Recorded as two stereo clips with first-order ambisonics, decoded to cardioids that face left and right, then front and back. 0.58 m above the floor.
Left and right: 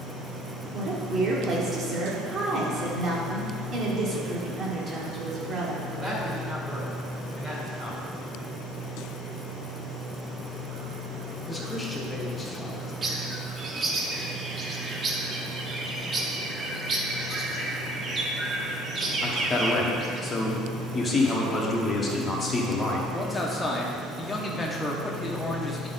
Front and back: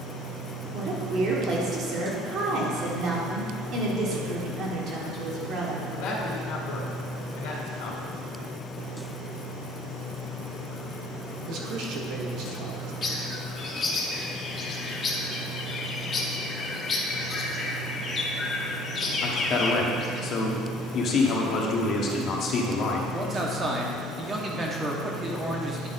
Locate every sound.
0.7 s a woman speaking: 145° right, 1.5 m
5.9 s a man speaking: 10° right, 1.8 m
11.5 s a man speaking: 165° left, 1.2 m
13.0 s a bird: 40° right, 0.7 m
19.2 s a man speaking: 25° left, 1.0 m
23.1 s a man speaking: 150° left, 0.8 m